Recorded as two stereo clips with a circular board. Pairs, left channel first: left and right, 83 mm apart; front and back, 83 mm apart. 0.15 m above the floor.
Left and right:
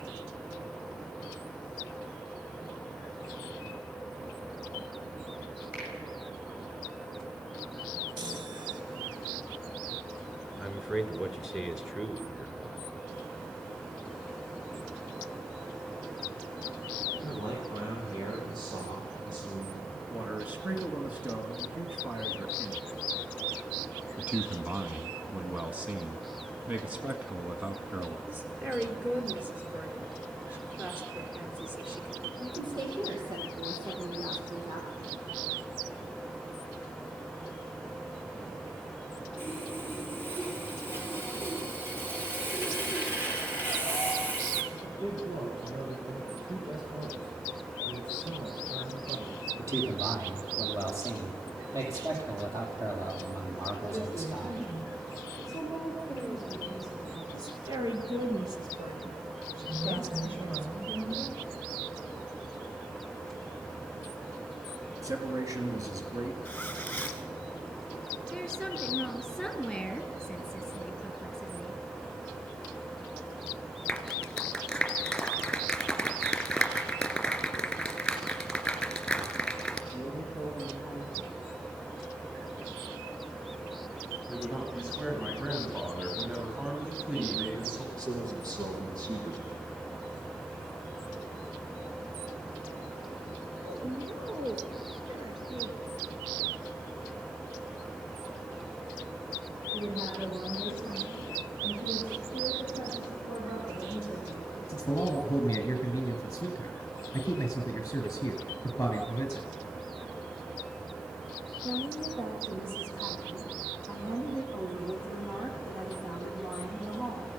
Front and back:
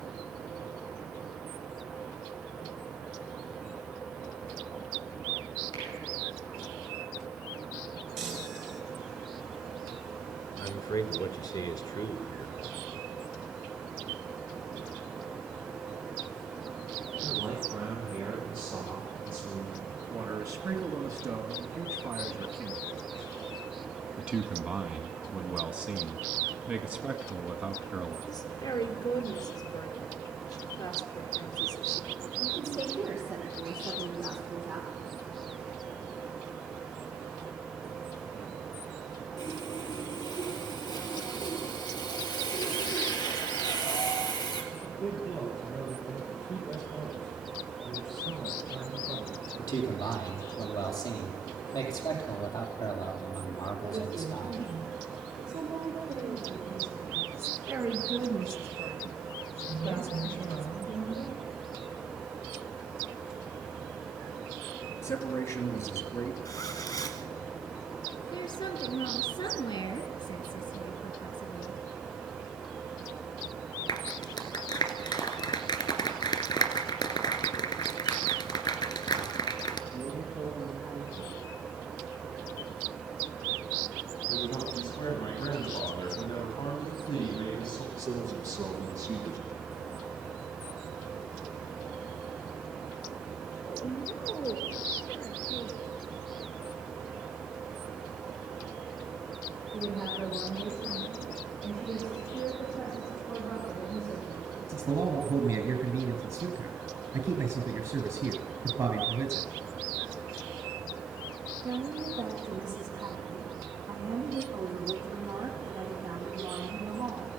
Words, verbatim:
I'm afraid that what you say is true. The light around here is soft, and some water is sprinkled on the stove, and huge fires are kindled. The two combined, when well seen, make a spectacle without parallels. Very good, Missus Burton. Last for Francis. You can stay here, Senator, and suddenly not do that. The two combined, when well seen, make a spectacle without parallel among marbles of the sky. Very good, Missus Burton. Separation was as great. There's something wrong somewhere, said Cicely perplexedly. My grandfather, who never harmed a flea, made souls of soul and secret. It's the law will hold me at your convenience and suit. I keep myself at your service here, if Bobby permits it. When you go back to Missus Patrick, I handed it over with the remark that I found it lying in the hall.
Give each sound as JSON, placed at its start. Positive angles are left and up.
{"t": 5.7, "sound": "a finger snap", "azimuth_deg": -20, "distance_m": 8.5}
{"t": 8.2, "sound": "a chime", "azimuth_deg": -95, "distance_m": 1.9}
{"t": 10.6, "sound": "a man speaking", "azimuth_deg": -5, "distance_m": 1.6}
{"t": 17.2, "sound": "a man speaking", "azimuth_deg": -110, "distance_m": 5.5}
{"t": 20.1, "sound": "a man speaking", "azimuth_deg": -150, "distance_m": 2.0}
{"t": 24.2, "sound": "a man speaking", "azimuth_deg": -135, "distance_m": 1.0}
{"t": 28.3, "sound": "a woman speaking", "azimuth_deg": -25, "distance_m": 2.5}
{"t": 32.4, "sound": "a woman speaking", "azimuth_deg": -120, "distance_m": 6.5}
{"t": 39.4, "sound": "sawing", "azimuth_deg": -30, "distance_m": 4.0}
{"t": 44.7, "sound": "a man speaking", "azimuth_deg": -90, "distance_m": 4.0}
{"t": 49.6, "sound": "a man speaking", "azimuth_deg": -40, "distance_m": 5.0}
{"t": 53.8, "sound": "a woman speaking", "azimuth_deg": -175, "distance_m": 5.5}
{"t": 57.3, "sound": "a woman speaking", "azimuth_deg": -125, "distance_m": 3.5}
{"t": 59.7, "sound": "a woman speaking", "azimuth_deg": -25, "distance_m": 5.5}
{"t": 65.0, "sound": "a man speaking", "azimuth_deg": -50, "distance_m": 3.0}
{"t": 66.5, "sound": "a zipper", "azimuth_deg": 20, "distance_m": 1.5}
{"t": 68.3, "sound": "a woman speaking", "azimuth_deg": 5, "distance_m": 2.0}
{"t": 73.9, "sound": "a clap", "azimuth_deg": 10, "distance_m": 2.5}
{"t": 79.9, "sound": "a man speaking", "azimuth_deg": -145, "distance_m": 3.0}
{"t": 84.3, "sound": "a man speaking", "azimuth_deg": -20, "distance_m": 9.0}
{"t": 88.0, "sound": "a man speaking", "azimuth_deg": -130, "distance_m": 4.5}
{"t": 93.6, "sound": "a woman speaking", "azimuth_deg": -60, "distance_m": 3.0}
{"t": 99.7, "sound": "a woman speaking", "azimuth_deg": -85, "distance_m": 7.5}
{"t": 104.7, "sound": "a man speaking", "azimuth_deg": 150, "distance_m": 2.0}
{"t": 111.6, "sound": "a woman speaking", "azimuth_deg": -150, "distance_m": 8.0}